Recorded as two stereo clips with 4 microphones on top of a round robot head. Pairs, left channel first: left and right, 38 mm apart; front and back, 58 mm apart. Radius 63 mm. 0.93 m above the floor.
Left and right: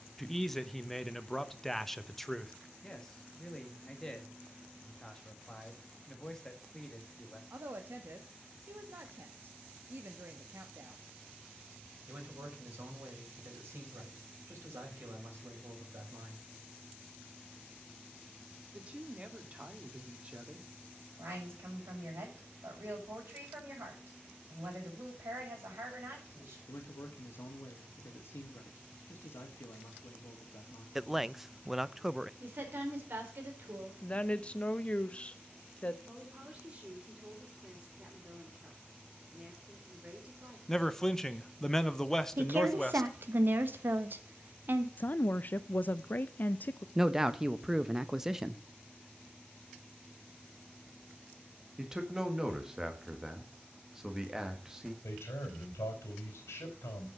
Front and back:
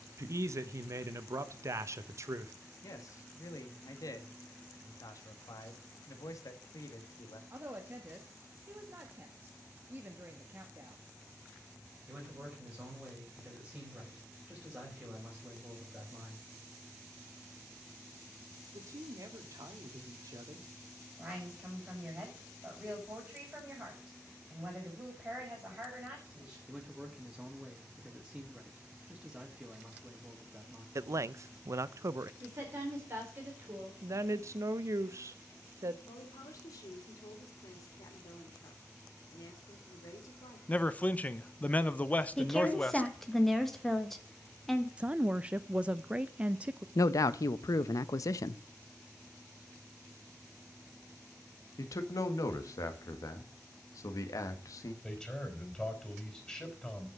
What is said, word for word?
To ease it, he made an abrupt dash at the truth. Yes, really, I did, Natasha replied, in a voice that pleaded to be left. Although attentive, he was not tense, even during the countdown. He went to work in his own way because it seemed right, just as I feel I must lay hold of that mind. The two never tired of each other. Rhymes come from your head, but real poetry from your heart. And whether the blue parrot has a heart or not is... He went to work in his own way because it seemed right, just as I feel I must lay hold of that mind. At length, when October... He set down his basket of tools. Then it's no use, said... While he polished his shoes, he told his friends to get in the rowing tub. And asked them to be ready to fly. Never flinching, the men of the West he and Northwest... He carried the sack to the nearest village, and... Sun worship was of great antiquity. No doubt he will prove an acquisition. He took no notice after that, so the act seemed... They turned and talked to Lee's ship com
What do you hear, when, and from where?
0.2 s a man speaking: 170° left, 1.1 m
2.8 s a man speaking: 10° left, 1.8 m
7.5 s a woman speaking: 120° right, 1.2 m
12.1 s a man speaking: 110° right, 5.5 m
18.7 s a woman speaking: 150° right, 2 m
21.2 s a woman speaking: 110° right, 6 m
26.7 s a man speaking: 95° left, 1.7 m
30.9 s a man speaking: 175° right, 0.5 m
32.4 s a woman speaking: 125° right, 4 m
34.0 s a woman speaking: 150° left, 0.9 m
36.1 s a woman speaking: 25° right, 3 m
40.7 s a man speaking: 20° left, 0.8 m
42.4 s a woman speaking: 85° right, 1.6 m
45.0 s a woman speaking: 115° left, 0.5 m
47.0 s a man speaking: 15° right, 0.7 m
51.8 s a man speaking: 15° right, 1.5 m
55.0 s a man speaking: 75° left, 3.5 m